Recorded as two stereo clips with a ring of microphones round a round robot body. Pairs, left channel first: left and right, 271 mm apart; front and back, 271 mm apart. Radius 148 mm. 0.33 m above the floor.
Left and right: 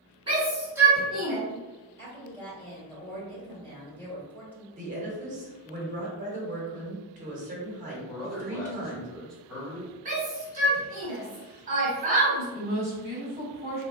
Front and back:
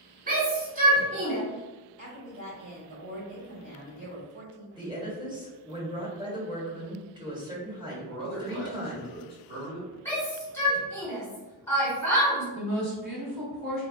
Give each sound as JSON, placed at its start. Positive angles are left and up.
{"t": 0.3, "sound": "a shout", "azimuth_deg": -150, "distance_m": 1.7}
{"t": 2.0, "sound": "a woman speaking", "azimuth_deg": 170, "distance_m": 1.8}
{"t": 4.8, "sound": "a woman speaking", "azimuth_deg": -120, "distance_m": 1.3}
{"t": 8.1, "sound": "a man speaking", "azimuth_deg": 180, "distance_m": 2.0}
{"t": 10.1, "sound": "a shout", "azimuth_deg": -70, "distance_m": 1.3}
{"t": 12.6, "sound": "a woman speaking", "azimuth_deg": 150, "distance_m": 1.9}